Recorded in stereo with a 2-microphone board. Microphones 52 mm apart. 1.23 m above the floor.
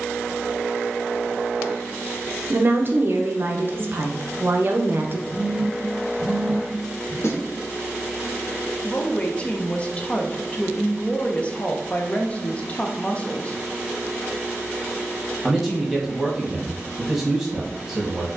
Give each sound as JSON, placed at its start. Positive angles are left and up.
{"t": 2.5, "sound": "a woman speaking", "side_deg": -45, "distance_m": 0.6}
{"t": 5.3, "sound": "a phone buzzing", "side_deg": 50, "distance_m": 1.9}
{"t": 7.2, "sound": "a snare drum", "side_deg": 55, "distance_m": 0.8}
{"t": 8.8, "sound": "a woman speaking", "side_deg": 25, "distance_m": 0.6}
{"t": 15.4, "sound": "a man speaking", "side_deg": 0, "distance_m": 1.3}